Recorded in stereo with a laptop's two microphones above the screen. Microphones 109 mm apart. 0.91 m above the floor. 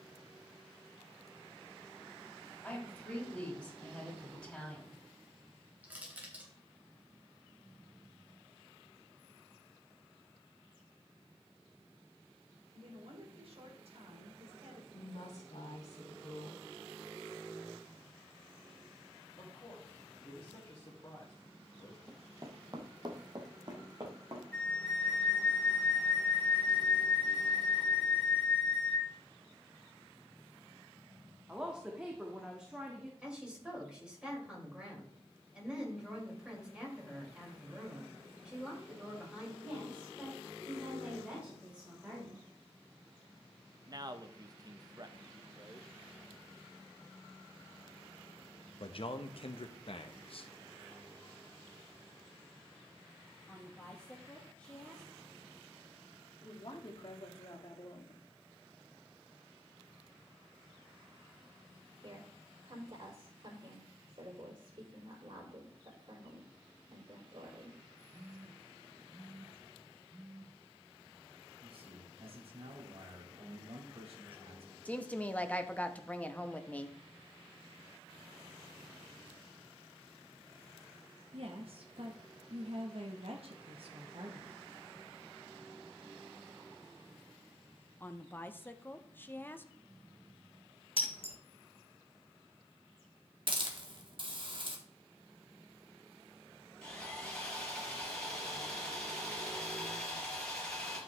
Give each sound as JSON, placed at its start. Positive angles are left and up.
{"t": 2.6, "sound": "a woman speaking", "side_deg": 10, "distance_m": 6.0}
{"t": 5.8, "sound": "crushing", "side_deg": -15, "distance_m": 3.5}
{"t": 12.7, "sound": "a woman speaking", "side_deg": -65, "distance_m": 2.5}
{"t": 14.9, "sound": "a woman speaking", "side_deg": 65, "distance_m": 2.5}
{"t": 19.4, "sound": "a man speaking", "side_deg": 40, "distance_m": 1.8}
{"t": 22.1, "sound": "running footsteps", "side_deg": -25, "distance_m": 1.0}
{"t": 24.5, "sound": "a flute", "side_deg": 20, "distance_m": 5.0}
{"t": 31.5, "sound": "a woman speaking", "side_deg": -5, "distance_m": 1.7}
{"t": 33.2, "sound": "a woman speaking", "side_deg": -10, "distance_m": 5.0}
{"t": 39.6, "sound": "a woman speaking", "side_deg": -10, "distance_m": 3.5}
{"t": 43.9, "sound": "a man speaking", "side_deg": -35, "distance_m": 0.7}
{"t": 48.8, "sound": "a man speaking", "side_deg": 55, "distance_m": 0.8}
{"t": 53.5, "sound": "a woman speaking", "side_deg": 15, "distance_m": 1.1}
{"t": 56.4, "sound": "a woman speaking", "side_deg": 50, "distance_m": 2.0}
{"t": 62.0, "sound": "a woman speaking", "side_deg": -45, "distance_m": 3.0}
{"t": 68.1, "sound": "a phone buzzing", "side_deg": 80, "distance_m": 2.0}
{"t": 71.6, "sound": "a man speaking", "side_deg": -60, "distance_m": 2.0}
{"t": 74.8, "sound": "a woman speaking", "side_deg": 15, "distance_m": 1.0}
{"t": 81.3, "sound": "a woman speaking", "side_deg": -60, "distance_m": 1.0}
{"t": 88.0, "sound": "a woman speaking", "side_deg": 20, "distance_m": 0.7}
{"t": 91.0, "sound": "breaking glass", "side_deg": 60, "distance_m": 1.7}
{"t": 93.5, "sound": "a hiss", "side_deg": -50, "distance_m": 1.7}
{"t": 96.8, "sound": "sawing", "side_deg": 10, "distance_m": 4.5}